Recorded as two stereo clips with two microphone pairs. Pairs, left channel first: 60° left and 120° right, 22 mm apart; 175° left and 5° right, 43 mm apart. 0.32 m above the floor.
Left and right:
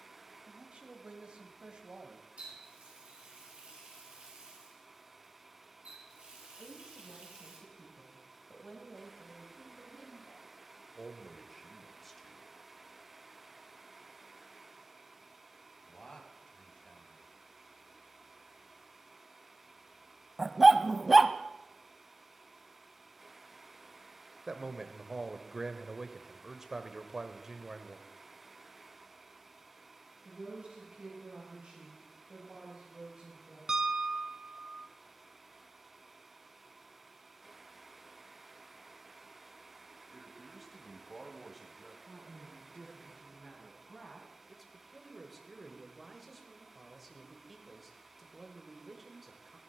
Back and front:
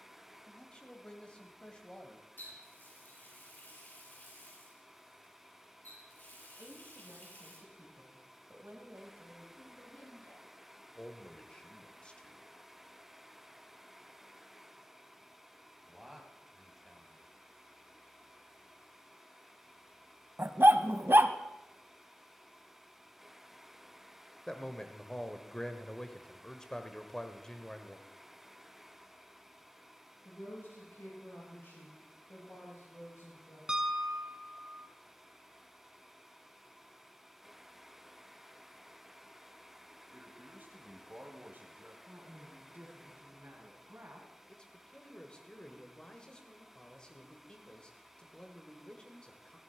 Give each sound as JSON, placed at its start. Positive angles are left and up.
{"t": 0.5, "sound": "a man speaking", "azimuth_deg": -125, "distance_m": 1.3}
{"t": 2.4, "sound": "a running tap", "azimuth_deg": -145, "distance_m": 4.5}
{"t": 6.6, "sound": "a woman speaking", "azimuth_deg": 10, "distance_m": 1.6}
{"t": 9.6, "sound": "a woman speaking", "azimuth_deg": 150, "distance_m": 5.5}
{"t": 10.9, "sound": "a man speaking", "azimuth_deg": 140, "distance_m": 1.1}
{"t": 15.8, "sound": "a man speaking", "azimuth_deg": 80, "distance_m": 2.0}
{"t": 20.4, "sound": "a dog barking", "azimuth_deg": -40, "distance_m": 0.6}
{"t": 24.5, "sound": "a man speaking", "azimuth_deg": -135, "distance_m": 0.8}
{"t": 30.2, "sound": "a woman speaking", "azimuth_deg": -170, "distance_m": 7.0}
{"t": 33.7, "sound": "a piano", "azimuth_deg": -75, "distance_m": 0.7}
{"t": 40.1, "sound": "a man speaking", "azimuth_deg": -35, "distance_m": 1.5}
{"t": 42.1, "sound": "a woman speaking", "azimuth_deg": 20, "distance_m": 2.5}
{"t": 44.5, "sound": "a man speaking", "azimuth_deg": 155, "distance_m": 1.4}